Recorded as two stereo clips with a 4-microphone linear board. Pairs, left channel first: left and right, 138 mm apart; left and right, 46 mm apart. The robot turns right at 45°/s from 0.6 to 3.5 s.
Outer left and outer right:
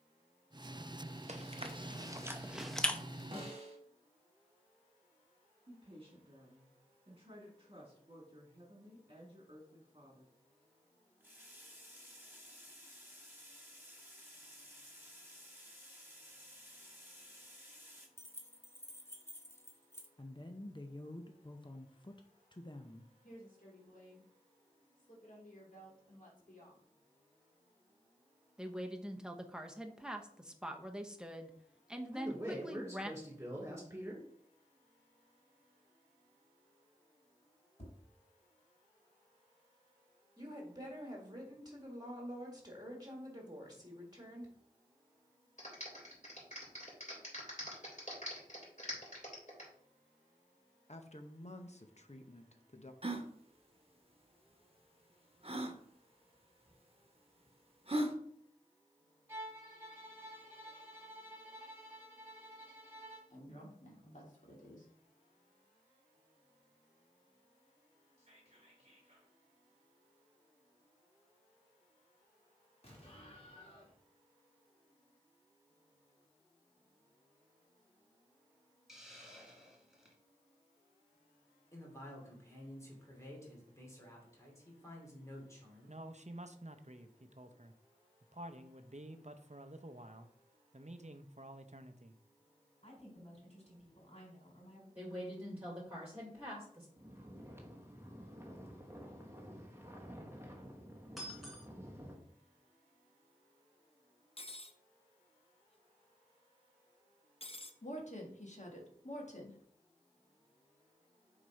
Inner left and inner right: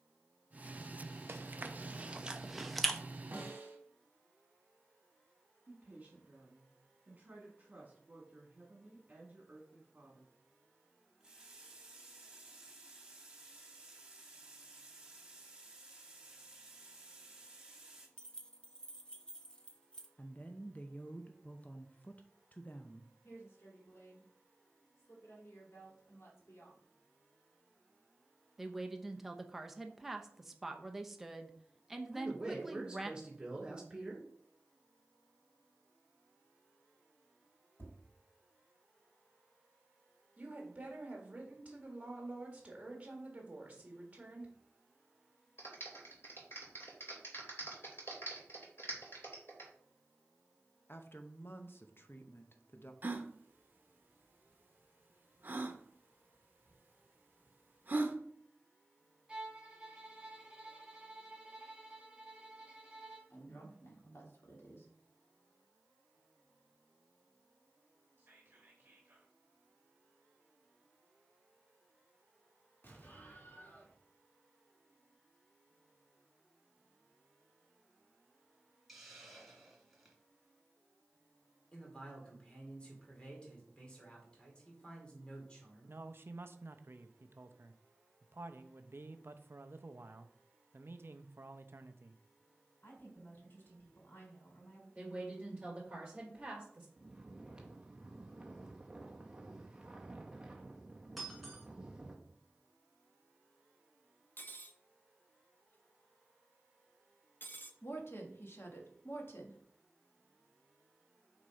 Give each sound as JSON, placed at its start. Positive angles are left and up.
{"t": 1.3, "sound": "chewing", "side_deg": -55, "distance_m": 0.6}
{"t": 3.3, "sound": "a snare drum", "side_deg": -35, "distance_m": 1.6}
{"t": 5.7, "sound": "a woman speaking", "side_deg": -40, "distance_m": 1.9}
{"t": 11.2, "sound": "a running tap", "side_deg": -15, "distance_m": 1.3}
{"t": 18.2, "sound": "keys jangling", "side_deg": 20, "distance_m": 0.7}
{"t": 20.2, "sound": "a woman speaking", "side_deg": 35, "distance_m": 0.5}
{"t": 23.2, "sound": "a woman speaking", "side_deg": 70, "distance_m": 2.5}
{"t": 28.6, "sound": "a woman speaking", "side_deg": -5, "distance_m": 0.8}
{"t": 32.1, "sound": "a man speaking", "side_deg": -20, "distance_m": 2.5}
{"t": 37.8, "sound": "tapping", "side_deg": 45, "distance_m": 3.5}
{"t": 40.4, "sound": "a woman speaking", "side_deg": -25, "distance_m": 1.7}
{"t": 45.6, "sound": "a clap", "side_deg": 55, "distance_m": 3.0}
{"t": 50.9, "sound": "a woman speaking", "side_deg": 50, "distance_m": 0.7}
{"t": 53.0, "sound": "a gasp", "side_deg": -40, "distance_m": 0.7}
{"t": 59.3, "sound": "a violin", "side_deg": -20, "distance_m": 3.0}
{"t": 63.3, "sound": "a woman speaking", "side_deg": 60, "distance_m": 2.5}
{"t": 68.2, "sound": "whispering", "side_deg": -45, "distance_m": 1.3}
{"t": 72.8, "sound": "an explosion", "side_deg": 45, "distance_m": 1.6}
{"t": 78.9, "sound": "a hiss", "side_deg": 0, "distance_m": 2.0}
{"t": 81.7, "sound": "a man speaking", "side_deg": 20, "distance_m": 2.5}
{"t": 85.9, "sound": "a man speaking", "side_deg": -55, "distance_m": 0.6}
{"t": 92.8, "sound": "a woman speaking", "side_deg": 50, "distance_m": 3.5}
{"t": 95.0, "sound": "a woman speaking", "side_deg": -15, "distance_m": 2.0}
{"t": 97.0, "sound": "snoring", "side_deg": -15, "distance_m": 1.1}
{"t": 101.2, "sound": "breaking glass", "side_deg": 0, "distance_m": 2.0}
{"t": 104.4, "sound": "cutlery clinking", "side_deg": 40, "distance_m": 0.6}
{"t": 107.8, "sound": "a woman speaking", "side_deg": 55, "distance_m": 1.5}